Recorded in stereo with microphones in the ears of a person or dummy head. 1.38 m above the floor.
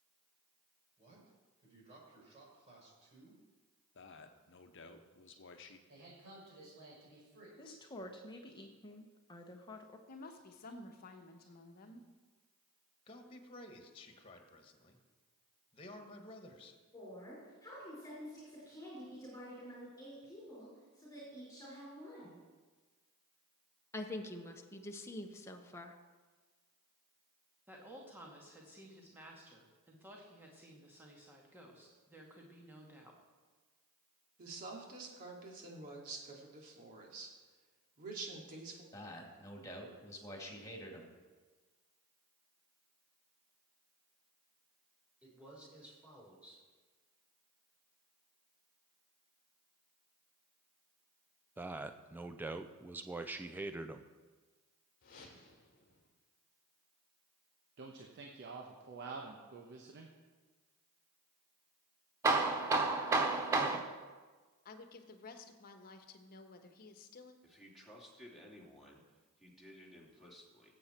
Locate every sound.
1.0 s a man speaking: 35° right (ahead or behind), 6 m
4.0 s a man speaking: 65° left (ahead or behind), 1.0 m
5.9 s a man speaking: 55° right (ahead or behind), 5 m
7.6 s a woman speaking: 25° left (ahead or behind), 1.1 m
10.1 s a woman speaking: 50° left (ahead or behind), 1.2 m
13.1 s a man speaking: 30° left (ahead or behind), 1.7 m
16.9 s a woman speaking: 20° left (ahead or behind), 5 m
23.9 s a woman speaking: 15° left (ahead or behind), 1.0 m
27.7 s a woman speaking: 10° right (ahead or behind), 2 m
34.4 s a woman speaking: 50° right (ahead or behind), 2.5 m
38.9 s a man speaking: 15° left (ahead or behind), 2.5 m
45.2 s a man speaking: 5° right (ahead or behind), 4 m
51.6 s a man speaking: 5° right (ahead or behind), 0.6 m
55.0 s a whoosh: 45° left (ahead or behind), 1.5 m
57.8 s a man speaking: 65° right (ahead or behind), 1.2 m
62.2 s hammering: 20° right (ahead or behind), 1.1 m
64.7 s a woman speaking: 50° left (ahead or behind), 1.2 m
67.4 s a man speaking: 5° right (ahead or behind), 3 m